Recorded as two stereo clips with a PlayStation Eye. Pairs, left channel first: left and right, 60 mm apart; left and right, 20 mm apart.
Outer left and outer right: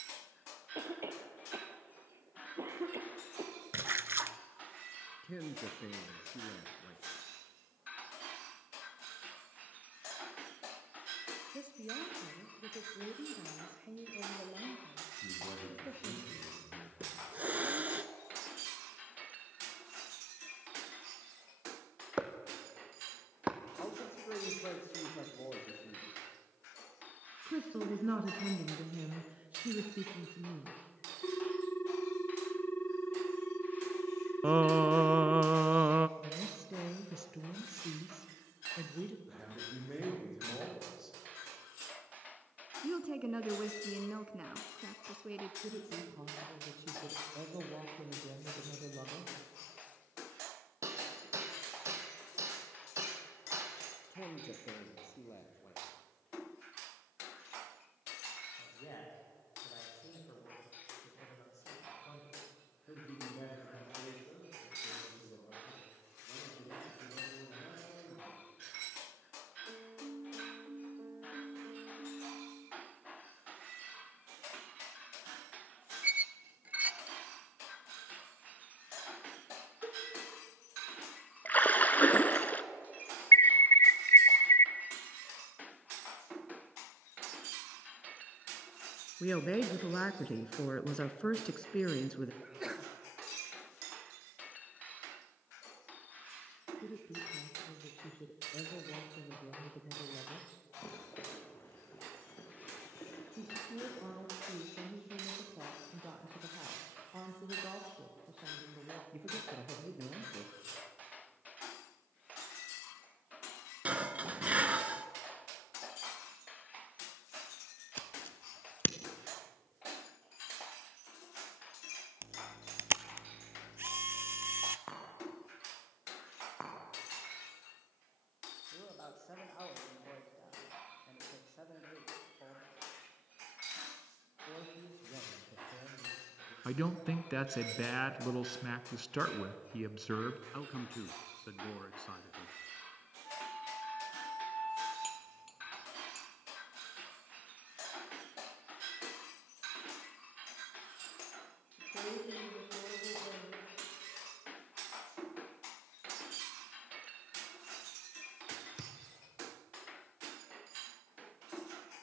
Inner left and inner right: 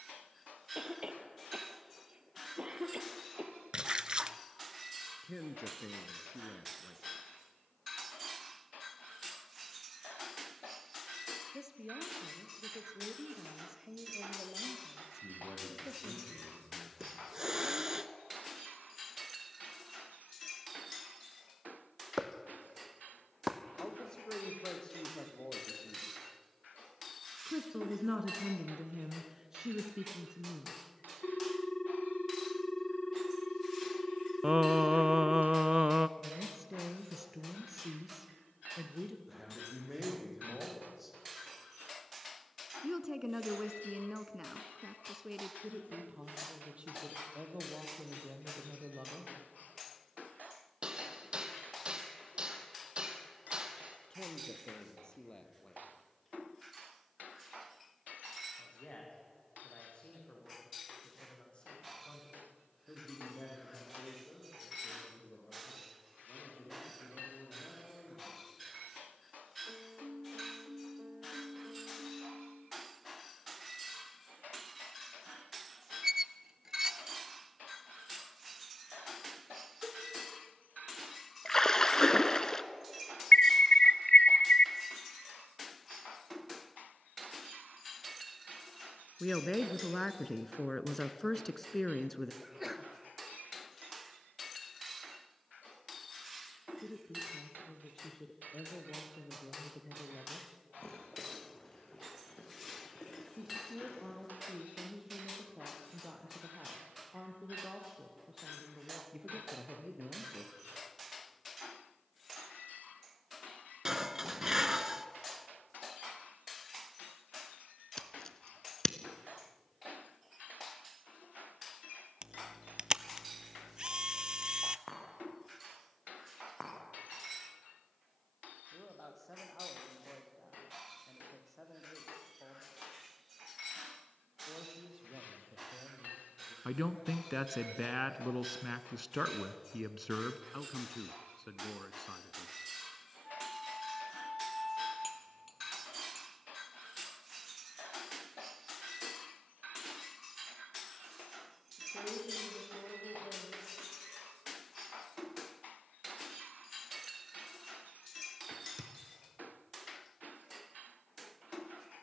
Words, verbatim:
Tens of fans she left lightly. This beyond palace, with its waving boughs hanging over the lantern, is the thinking. How should strange friends see such voices? Crystal was not attending to him. She was speaking to me. Uh... The next day, the storm ceased, and we departed remained with him always. You'll take another whiskey and milk now, Craft persuaded. Could it be possible that she could ever walk in again with another lover? Tens of things, she laughed lightly. As yet, what I have seen of her work, it wasn't uncertain splendor. Couldn't you be better than Teresa, if Teresa were artist? Not only that, she knows more than half the languages. We obeyed with alacrity, for it was our first experience with it. Could it be possible that she should ever walk in again with another lover? He secured Arnold's key from his room at the club and got into the house, armed with a golf stick for sounding the water. You forget that I have made no answer. We were about seven hours in Boydstown, and it took seven days to pull back. I don't think that's a bad little smack to start with, he observed. I'll come too, said Gore excitedly.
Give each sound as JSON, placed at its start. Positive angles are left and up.
{"t": 0.8, "sound": "a cough", "side_deg": -50, "distance_m": 3.5}
{"t": 3.7, "sound": "a splash", "side_deg": -45, "distance_m": 0.6}
{"t": 5.2, "sound": "a man speaking", "side_deg": 20, "distance_m": 1.4}
{"t": 11.5, "sound": "a woman speaking", "side_deg": -25, "distance_m": 2.5}
{"t": 15.2, "sound": "a man speaking", "side_deg": -50, "distance_m": 5.0}
{"t": 17.0, "sound": "a hiss", "side_deg": -30, "distance_m": 1.2}
{"t": 22.2, "sound": "chopping", "side_deg": -20, "distance_m": 1.9}
{"t": 23.8, "sound": "a man speaking", "side_deg": 40, "distance_m": 4.5}
{"t": 27.4, "sound": "a woman speaking", "side_deg": -25, "distance_m": 1.8}
{"t": 31.2, "sound": "a ringtone", "side_deg": 35, "distance_m": 0.6}
{"t": 34.4, "sound": "singing", "side_deg": -25, "distance_m": 0.5}
{"t": 36.2, "sound": "a woman speaking", "side_deg": -10, "distance_m": 2.5}
{"t": 39.3, "sound": "a man speaking", "side_deg": -10, "distance_m": 7.0}
{"t": 42.8, "sound": "a woman speaking", "side_deg": -20, "distance_m": 1.1}
{"t": 45.6, "sound": "a woman speaking", "side_deg": -65, "distance_m": 4.5}
{"t": 50.8, "sound": "hammering", "side_deg": -50, "distance_m": 3.0}
{"t": 54.1, "sound": "a man speaking", "side_deg": 45, "distance_m": 3.0}
{"t": 58.6, "sound": "a man speaking", "side_deg": 65, "distance_m": 9.0}
{"t": 62.9, "sound": "a man speaking", "side_deg": 70, "distance_m": 8.5}
{"t": 69.7, "sound": "a piano", "side_deg": -50, "distance_m": 3.5}
{"t": 76.0, "sound": "a squeak", "side_deg": -25, "distance_m": 0.6}
{"t": 79.8, "sound": "a cowbell", "side_deg": -40, "distance_m": 1.9}
{"t": 81.5, "sound": "a splash", "side_deg": 30, "distance_m": 1.2}
{"t": 83.3, "sound": "an alarm", "side_deg": 55, "distance_m": 1.5}
{"t": 89.2, "sound": "a woman speaking", "side_deg": 15, "distance_m": 1.2}
{"t": 92.4, "sound": "a sneeze", "side_deg": -10, "distance_m": 1.9}
{"t": 96.8, "sound": "a woman speaking", "side_deg": 25, "distance_m": 3.0}
{"t": 100.8, "sound": "a rattle", "side_deg": 50, "distance_m": 7.0}
{"t": 103.4, "sound": "a woman speaking", "side_deg": -20, "distance_m": 4.0}
{"t": 109.1, "sound": "a man speaking", "side_deg": -40, "distance_m": 2.5}
{"t": 113.8, "sound": "dishes clattering", "side_deg": -25, "distance_m": 1.2}
{"t": 118.0, "sound": "scissors", "side_deg": 35, "distance_m": 1.0}
{"t": 122.2, "sound": "a camera shutter", "side_deg": -45, "distance_m": 0.6}
{"t": 124.9, "sound": "a chime", "side_deg": 15, "distance_m": 8.0}
{"t": 128.7, "sound": "a man speaking", "side_deg": 5, "distance_m": 4.5}
{"t": 134.5, "sound": "a man speaking", "side_deg": -50, "distance_m": 4.0}
{"t": 136.7, "sound": "a man speaking", "side_deg": -5, "distance_m": 1.1}
{"t": 140.5, "sound": "a man speaking", "side_deg": 15, "distance_m": 1.1}
{"t": 143.2, "sound": "a flute", "side_deg": 30, "distance_m": 6.5}
{"t": 145.0, "sound": "cutlery clinking", "side_deg": -5, "distance_m": 2.0}
{"t": 151.8, "sound": "a woman speaking", "side_deg": 15, "distance_m": 8.0}
{"t": 158.5, "sound": "a crack", "side_deg": -5, "distance_m": 2.5}